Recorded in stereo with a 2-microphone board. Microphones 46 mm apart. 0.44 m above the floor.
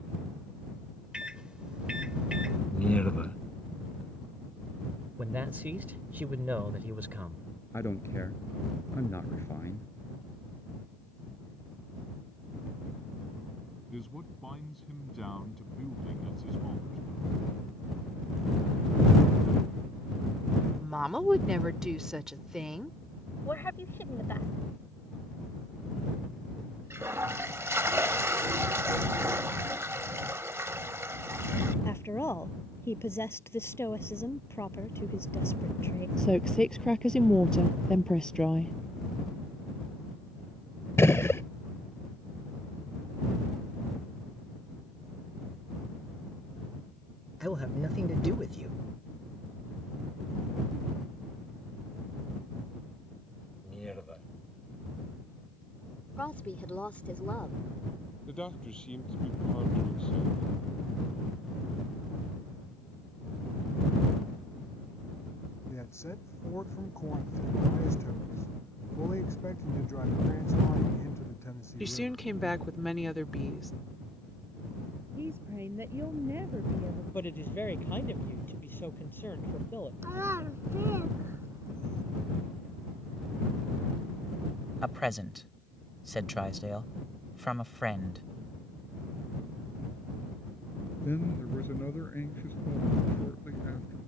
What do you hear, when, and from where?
1.1 s a microwave: 20° right (ahead or behind)
2.7 s a man speaking: 30° left (ahead or behind)
5.2 s a man speaking: 45° right (ahead or behind)
7.7 s a man speaking: 80° left
13.9 s a man speaking: centre (ahead or behind)
20.8 s a woman speaking: 15° right (ahead or behind)
23.4 s a woman speaking: 60° left (ahead or behind)
26.9 s a toilet flushing: 80° right
31.9 s a woman speaking: 65° left (ahead or behind)
36.2 s a woman speaking: 15° left (ahead or behind)
41.0 s a gunshot: 75° left (ahead or behind)
47.4 s a man speaking: 5° right (ahead or behind)
53.6 s a man speaking: 15° left (ahead or behind)
56.2 s a woman speaking: 35° left (ahead or behind)
58.3 s a man speaking: 20° left (ahead or behind)
65.7 s a man speaking: 80° left
71.8 s a woman speaking: centre (ahead or behind)
75.2 s a woman speaking: 70° right (ahead or behind)
77.1 s a woman speaking: 50° left (ahead or behind)
80.0 s a child speaking: 70° right (ahead or behind)
84.8 s a man speaking: centre (ahead or behind)
91.0 s a man speaking: 50° left (ahead or behind)